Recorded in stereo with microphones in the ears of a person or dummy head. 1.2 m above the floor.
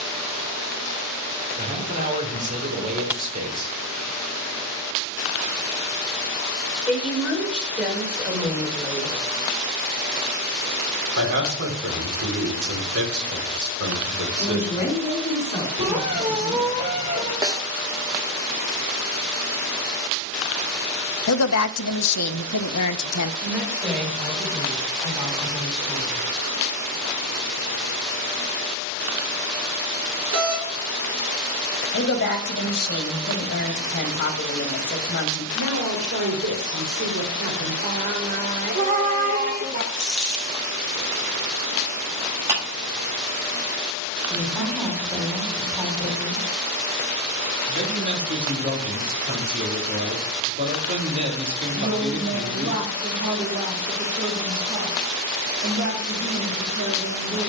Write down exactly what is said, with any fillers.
For half an hour, he slithered away into space. They emerged thence a moment later. I asked my friend to leave some dense spots from the He'll go back to the machine. He couldn't learn to tempt. The next day, I could read about a lunchtime. He'll go back to the machine. He couldn't learn to tend properly in the six months. Now I'll try this and see what happens. Then you meant to be jogging, comes the old girl. But a friend Ned is too lucky to see you.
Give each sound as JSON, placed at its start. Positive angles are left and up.
{"t": 1.6, "sound": "a man speaking", "side_deg": -40, "distance_m": 3.5}
{"t": 3.1, "sound": "a dropped coin", "side_deg": -10, "distance_m": 1.1}
{"t": 6.9, "sound": "a woman speaking", "side_deg": -5, "distance_m": 5.0}
{"t": 11.2, "sound": "a man speaking", "side_deg": -65, "distance_m": 4.5}
{"t": 14.4, "sound": "a woman speaking", "side_deg": 30, "distance_m": 4.0}
{"t": 15.8, "sound": "a squeak", "side_deg": -30, "distance_m": 5.5}
{"t": 17.4, "sound": "a snare drum", "side_deg": -20, "distance_m": 0.9}
{"t": 21.3, "sound": "a woman speaking", "side_deg": 85, "distance_m": 0.6}
{"t": 23.4, "sound": "a woman speaking", "side_deg": 0, "distance_m": 6.5}
{"t": 30.3, "sound": "a doorbell", "side_deg": -70, "distance_m": 6.5}
{"t": 31.9, "sound": "a woman speaking", "side_deg": 50, "distance_m": 1.8}
{"t": 35.5, "sound": "a woman speaking", "side_deg": -75, "distance_m": 2.5}
{"t": 37.8, "sound": "singing", "side_deg": -45, "distance_m": 1.0}
{"t": 39.9, "sound": "a dropped coin", "side_deg": 5, "distance_m": 3.0}
{"t": 42.5, "sound": "a clap", "side_deg": -20, "distance_m": 6.0}
{"t": 44.3, "sound": "a woman speaking", "side_deg": 5, "distance_m": 4.0}
{"t": 47.7, "sound": "a man speaking", "side_deg": -45, "distance_m": 2.5}
{"t": 51.7, "sound": "a woman speaking", "side_deg": -45, "distance_m": 3.5}